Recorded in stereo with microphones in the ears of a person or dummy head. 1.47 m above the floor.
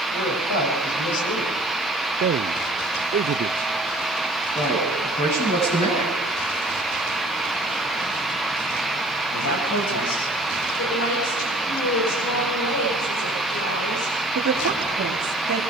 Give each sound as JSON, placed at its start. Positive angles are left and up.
{"t": 0.1, "sound": "a man speaking", "side_deg": 60, "distance_m": 7.5}
{"t": 2.2, "sound": "a man speaking", "side_deg": -40, "distance_m": 0.7}
{"t": 4.5, "sound": "a man speaking", "side_deg": 40, "distance_m": 9.5}
{"t": 9.3, "sound": "a man speaking", "side_deg": 70, "distance_m": 7.0}
{"t": 10.8, "sound": "a woman speaking", "side_deg": 60, "distance_m": 5.0}
{"t": 14.3, "sound": "a woman speaking", "side_deg": -50, "distance_m": 3.0}